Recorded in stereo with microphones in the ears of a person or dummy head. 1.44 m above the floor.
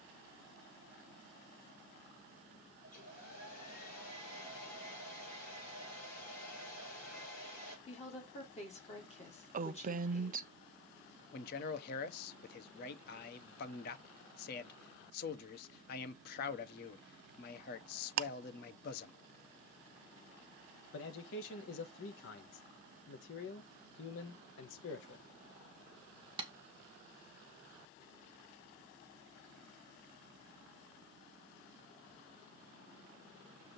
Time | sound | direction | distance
2.8 | a hair dryer | 40° left (ahead or behind) | 5 m
7.9 | a woman speaking | 30° left (ahead or behind) | 3 m
9.5 | a woman speaking | 40° right (ahead or behind) | 0.6 m
11.3 | a man speaking | 60° left (ahead or behind) | 1.1 m
18.2 | ticking | 80° right | 0.6 m
20.9 | a man speaking | 80° left | 1.1 m
26.4 | tapping | 25° right (ahead or behind) | 1.2 m